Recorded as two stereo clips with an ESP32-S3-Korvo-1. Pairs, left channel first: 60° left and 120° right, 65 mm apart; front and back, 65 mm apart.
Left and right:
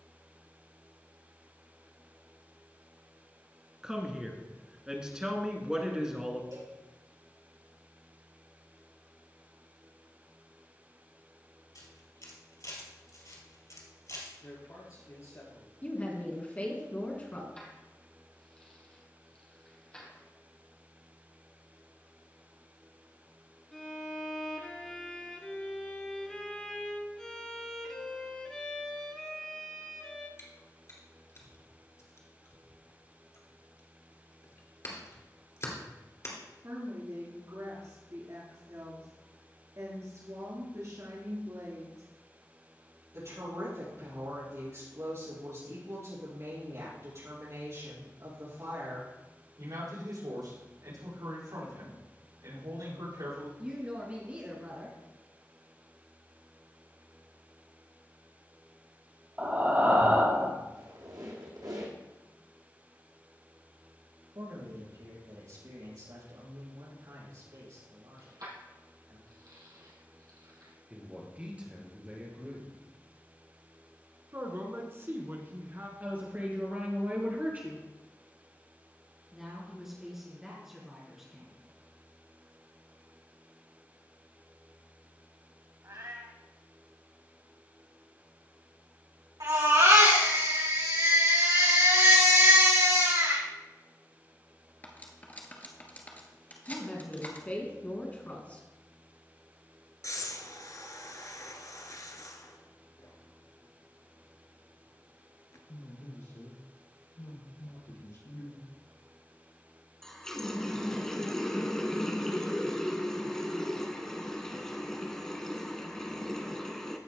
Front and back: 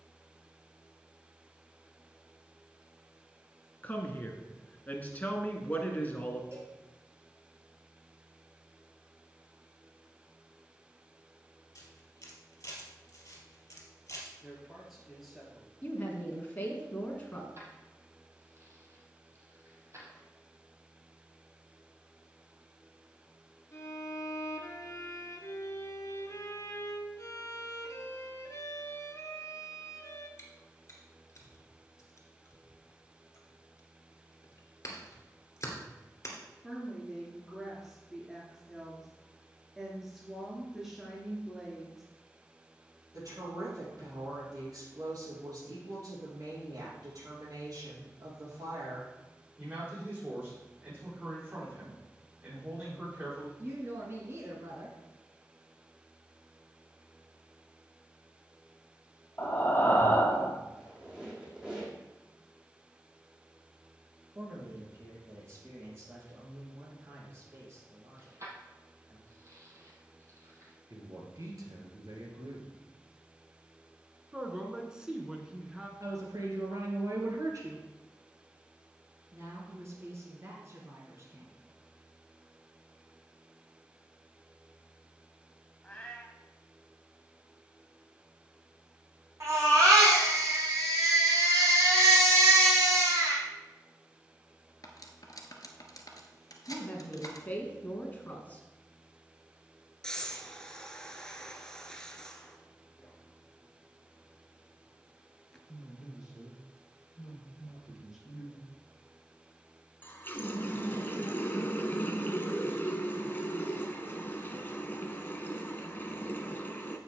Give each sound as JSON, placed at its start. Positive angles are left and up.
{"t": 3.8, "sound": "a woman speaking", "azimuth_deg": -50, "distance_m": 1.4}
{"t": 6.5, "sound": "a cowbell", "azimuth_deg": -135, "distance_m": 4.0}
{"t": 11.8, "sound": "a camera shutter", "azimuth_deg": 40, "distance_m": 3.0}
{"t": 14.4, "sound": "a man speaking", "azimuth_deg": 95, "distance_m": 3.5}
{"t": 15.8, "sound": "a woman speaking", "azimuth_deg": 30, "distance_m": 1.6}
{"t": 17.6, "sound": "keys jangling", "azimuth_deg": 135, "distance_m": 3.0}
{"t": 23.7, "sound": "a violin", "azimuth_deg": -15, "distance_m": 1.5}
{"t": 30.4, "sound": "chewing", "azimuth_deg": 35, "distance_m": 2.5}
{"t": 36.6, "sound": "a woman speaking", "azimuth_deg": -95, "distance_m": 2.5}
{"t": 43.1, "sound": "a woman speaking", "azimuth_deg": -150, "distance_m": 5.0}
{"t": 49.6, "sound": "a man speaking", "azimuth_deg": -115, "distance_m": 5.0}
{"t": 53.6, "sound": "a woman speaking", "azimuth_deg": 180, "distance_m": 1.7}
{"t": 59.4, "sound": "breathing", "azimuth_deg": -60, "distance_m": 1.3}
{"t": 60.7, "sound": "a squeak", "azimuth_deg": -105, "distance_m": 2.5}
{"t": 64.3, "sound": "a man speaking", "azimuth_deg": -130, "distance_m": 4.5}
{"t": 68.2, "sound": "keys jangling", "azimuth_deg": -135, "distance_m": 3.5}
{"t": 70.9, "sound": "a man speaking", "azimuth_deg": 170, "distance_m": 3.0}
{"t": 74.3, "sound": "a man speaking", "azimuth_deg": -110, "distance_m": 1.5}
{"t": 76.0, "sound": "a woman speaking", "azimuth_deg": 180, "distance_m": 3.0}
{"t": 79.3, "sound": "a woman speaking", "azimuth_deg": 155, "distance_m": 2.5}
{"t": 85.8, "sound": "a cat meowing", "azimuth_deg": -75, "distance_m": 2.0}
{"t": 89.4, "sound": "a baby crying", "azimuth_deg": -140, "distance_m": 5.0}
{"t": 94.8, "sound": "cutlery clinking", "azimuth_deg": 0, "distance_m": 1.3}
{"t": 96.7, "sound": "a woman speaking", "azimuth_deg": 25, "distance_m": 1.6}
{"t": 100.0, "sound": "breathing", "azimuth_deg": 80, "distance_m": 1.0}
{"t": 105.7, "sound": "a man speaking", "azimuth_deg": 100, "distance_m": 3.5}
{"t": 110.0, "sound": "a running tap", "azimuth_deg": -15, "distance_m": 0.9}